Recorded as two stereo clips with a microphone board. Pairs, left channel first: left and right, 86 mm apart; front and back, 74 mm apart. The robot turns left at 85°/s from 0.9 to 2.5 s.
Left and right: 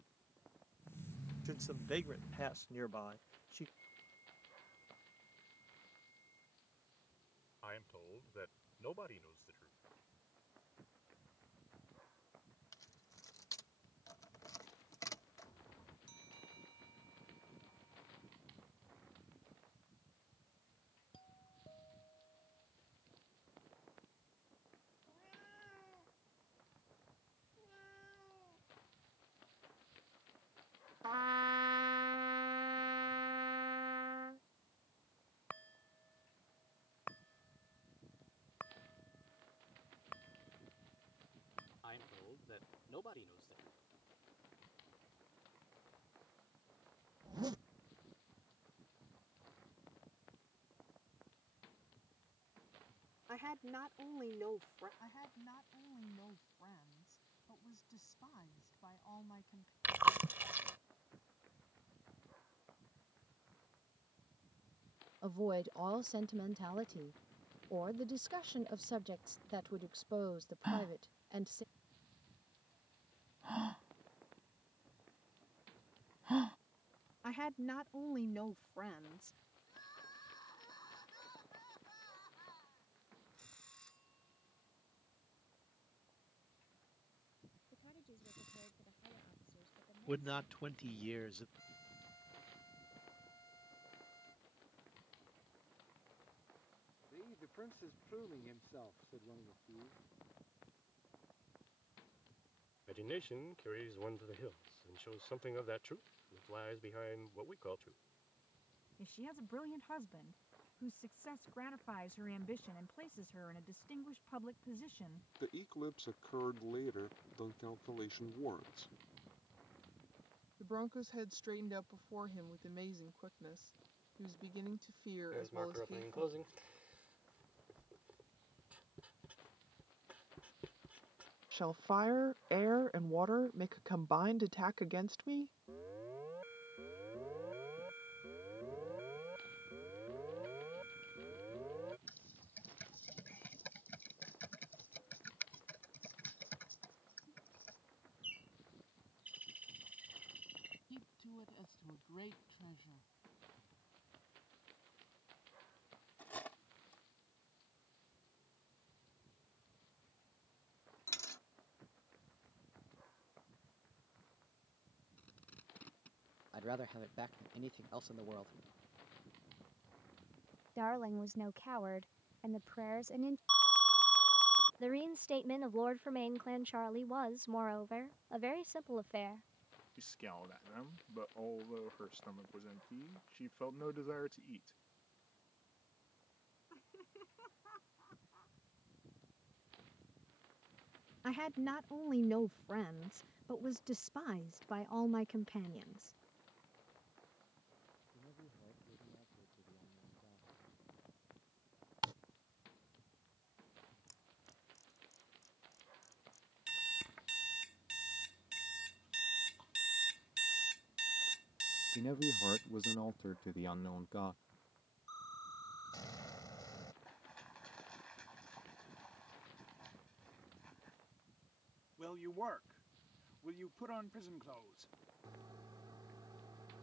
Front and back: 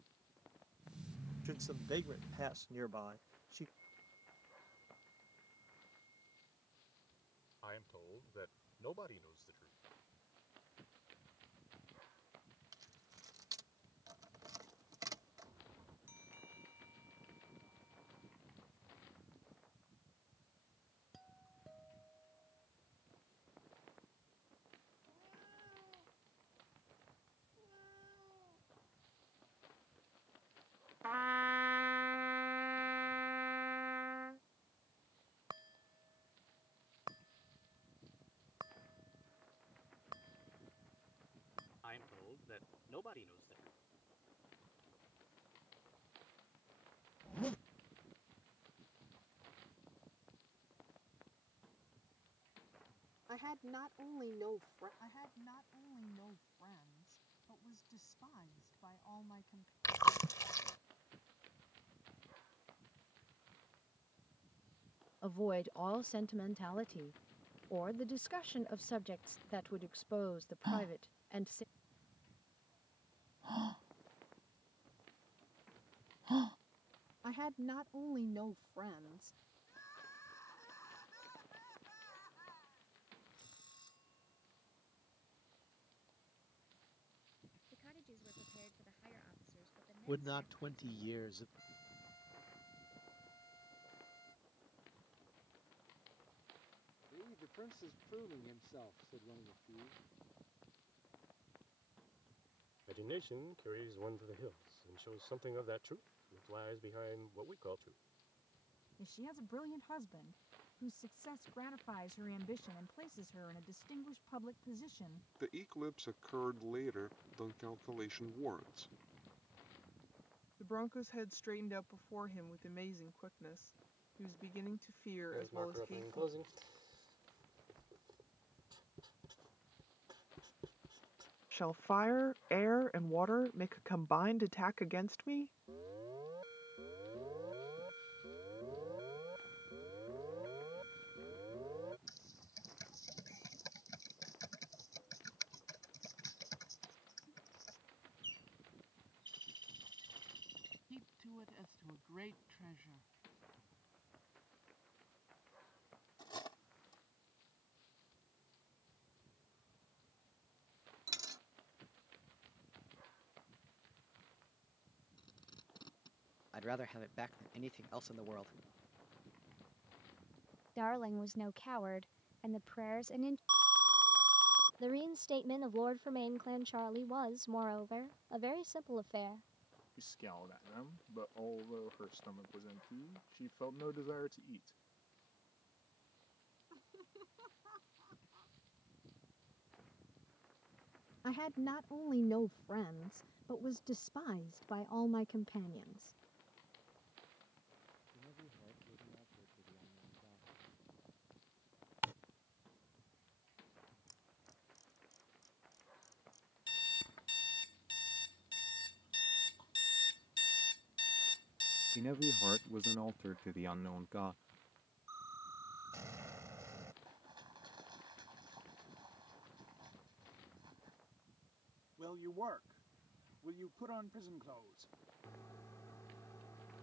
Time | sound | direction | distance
1.4 | a man speaking | 125° right | ?
3.8 | a flute | 145° left | ?
7.6 | a man speaking | 30° left | ?
12.7 | keys jangling | 140° left | ?
16.1 | a bell | 120° left | ?
21.1 | a doorbell | 90° left | ?
25.1 | a cat meowing | 175° left | ?
31.0 | a trumpet | 115° right | ?
35.5 | a chime | 160° left | ?
41.8 | a man speaking | 65° left | ?
47.2 | a zipper | 70° right | ?
53.3 | a woman speaking | 150° right | ?
55.0 | a woman speaking | 40° left | ?
59.8 | chewing | 30° right | ?
65.2 | a woman speaking | 70° right | ?
70.6 | a gasp | 165° right | ?
77.2 | a woman speaking | 170° left | ?
79.7 | crying | 50° left | ?
83.3 | a bell | 10° left | ?
87.7 | a woman speaking | 85° left | ?
90.1 | a man speaking | 10° left | ?
91.6 | a trumpet | 40° left | ?
97.1 | a man speaking | 25° left | ?
102.9 | a man speaking | 170° left | ?
109.0 | a woman speaking | 20° left | ?
115.4 | a man speaking | 100° left | ?
120.6 | a woman speaking | 60° right | ?
125.3 | writing | 165° right | ?
131.5 | a woman speaking | 60° right | ?
135.7 | an alarm | 155° right | ?
142.1 | typing on a keyboard | 25° left | ?
148.2 | a bird | 165° right | ?
150.9 | a woman speaking | 105° left | ?
156.2 | cutlery clinking | 20° left | ?
161.1 | a dropped coin | 145° left | ?
165.2 | tape being pulled | 20° left | ?
166.5 | a man speaking | 85° right | ?
170.8 | a woman speaking | 70° right | ?
173.5 | an alarm | 170° left | ?
174.8 | a woman speaking | 160° right | ?
180.0 | a man speaking | 10° left | ?
186.7 | laughter | 155° left | ?
191.2 | a woman speaking | 10° right | ?
198.1 | a man speaking | 100° left | ?
202.0 | ticking | 120° right | ?
204.1 | a camera shutter | 35° left | ?
206.7 | an alarm clock | 10° right | ?
211.9 | a man speaking | 115° left | ?
215.1 | an explosion | 130° left | ?
217.0 | crushing | 170° left | ?
222.0 | a woman speaking | 175° right | ?
225.2 | a microwave | 50° right | ?